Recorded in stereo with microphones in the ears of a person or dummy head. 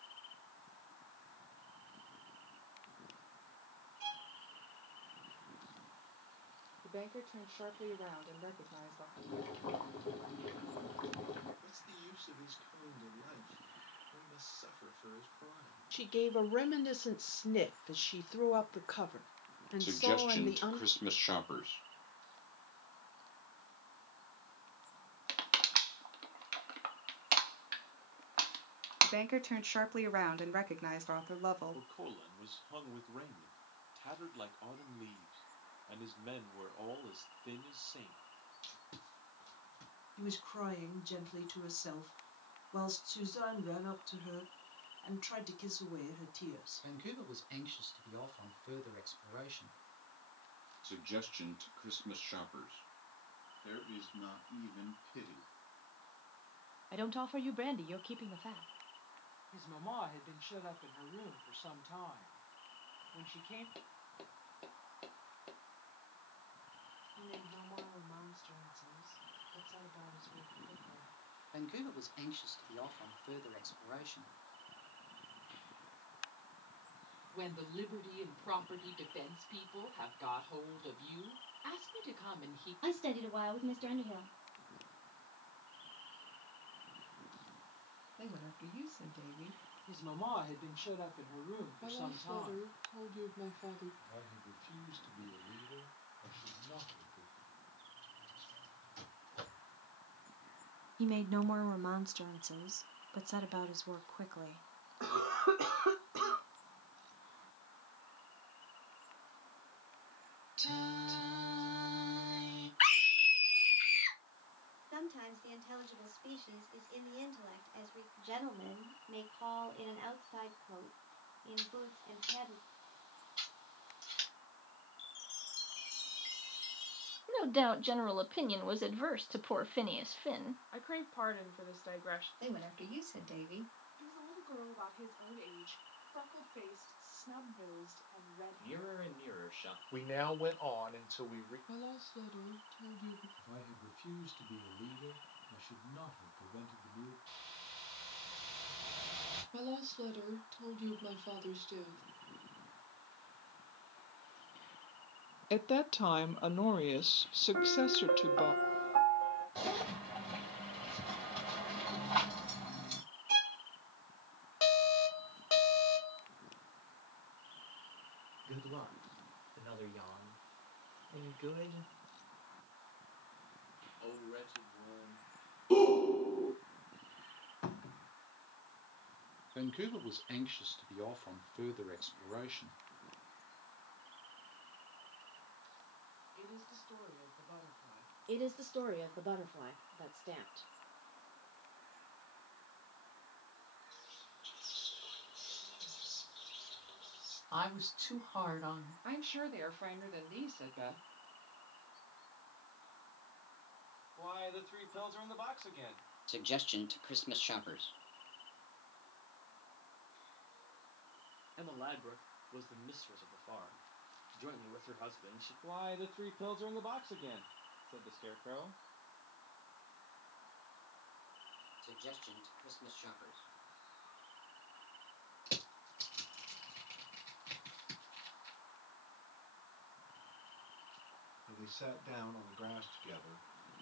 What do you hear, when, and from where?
4.0 s a violin: 55° right (ahead or behind), 0.8 m
6.8 s a woman speaking: 25° right (ahead or behind), 0.6 m
9.2 s boiling: 35° left (ahead or behind), 2.0 m
11.6 s a man speaking: 40° right (ahead or behind), 2.5 m
15.9 s a woman speaking: 50° left (ahead or behind), 0.5 m
19.8 s a man speaking: 20° left (ahead or behind), 1.1 m
25.3 s crushing: 45° right (ahead or behind), 0.7 m
29.0 s a woman speaking: 50° right (ahead or behind), 0.6 m
31.7 s a man speaking: 30° right (ahead or behind), 1.1 m
38.6 s tape being pulled: 40° right (ahead or behind), 1.0 m
40.2 s a woman speaking: 85° left, 1.8 m
46.8 s a man speaking: 50° right (ahead or behind), 2 m
50.8 s a man speaking: 55° right (ahead or behind), 0.9 m
53.6 s a man speaking: 65° left (ahead or behind), 1.3 m
56.9 s a woman speaking: centre (ahead or behind), 0.6 m
59.5 s a woman speaking: 10° left (ahead or behind), 1.5 m
63.8 s tapping: 5° left (ahead or behind), 1.3 m
67.2 s a woman speaking: 5° right (ahead or behind), 3 m
71.5 s a man speaking: 80° left, 1.3 m
77.3 s a woman speaking: 15° right (ahead or behind), 3 m
82.8 s a woman speaking: 35° right (ahead or behind), 1.3 m
88.2 s a woman speaking: 20° right (ahead or behind), 1.2 m
89.9 s a woman speaking: 20° left (ahead or behind), 1.6 m
91.8 s a woman speaking: 10° right (ahead or behind), 1.9 m
94.0 s a man speaking: 25° left (ahead or behind), 2.0 m
96.2 s a drawer: 45° right (ahead or behind), 2.5 m
101.0 s a woman speaking: 70° right (ahead or behind), 0.6 m
105.0 s a cough: 70° right (ahead or behind), 0.7 m
110.6 s singing: 35° right (ahead or behind), 4 m
112.8 s a scream: 40° left (ahead or behind), 0.9 m
114.9 s a woman speaking: 50° right (ahead or behind), 2 m
118.2 s a woman speaking: 30° right (ahead or behind), 0.8 m
121.6 s scissors: 20° right (ahead or behind), 0.8 m
125.0 s a chime: 70° left (ahead or behind), 1.3 m
127.3 s a woman speaking: 5° right (ahead or behind), 0.5 m
130.7 s a woman speaking: 20° left (ahead or behind), 0.7 m
132.4 s a woman speaking: 45° right (ahead or behind), 2.5 m
134.0 s a woman speaking: 40° right (ahead or behind), 3.5 m
138.6 s a man speaking: 35° left (ahead or behind), 0.8 m
139.9 s a man speaking: 15° left (ahead or behind), 0.9 m
141.7 s a woman speaking: 55° left (ahead or behind), 1.1 m
143.4 s a man speaking: 75° left (ahead or behind), 2 m
147.3 s a whoosh: 25° right (ahead or behind), 2.5 m
149.5 s a woman speaking: 40° right (ahead or behind), 1.6 m
155.5 s a woman speaking: 35° left (ahead or behind), 0.5 m
157.5 s a piano: 65° right (ahead or behind), 1.1 m
159.6 s a zipper: 35° right (ahead or behind), 3.5 m
163.3 s a violin: 40° right (ahead or behind), 0.7 m
164.6 s an alarm: 65° left (ahead or behind), 1.2 m
168.5 s a man speaking: 55° right (ahead or behind), 0.9 m
174.0 s a man speaking: 80° left, 1.3 m
175.7 s a shout: 10° left (ahead or behind), 0.9 m
177.6 s a cupboard door: 60° left (ahead or behind), 0.6 m
179.6 s a man speaking: 10° right (ahead or behind), 1.0 m
186.3 s a woman speaking: 45° right (ahead or behind), 2.5 m
188.3 s a woman speaking: 40° right (ahead or behind), 0.5 m
193.9 s whispering: centre (ahead or behind), 2.5 m
197.5 s a woman speaking: 10° right (ahead or behind), 1.2 m
199.0 s a woman speaking: 40° right (ahead or behind), 0.7 m
204.2 s a man speaking: 10° right (ahead or behind), 3.5 m
206.3 s a man speaking: 35° left (ahead or behind), 1.0 m
211.6 s a man speaking: 15° right (ahead or behind), 1.5 m
215.6 s a man speaking: 20° right (ahead or behind), 0.7 m
221.8 s a man speaking: 75° left (ahead or behind), 1.7 m
225.5 s crushing: 15° right (ahead or behind), 2.5 m
231.5 s a man speaking: 45° right (ahead or behind), 3 m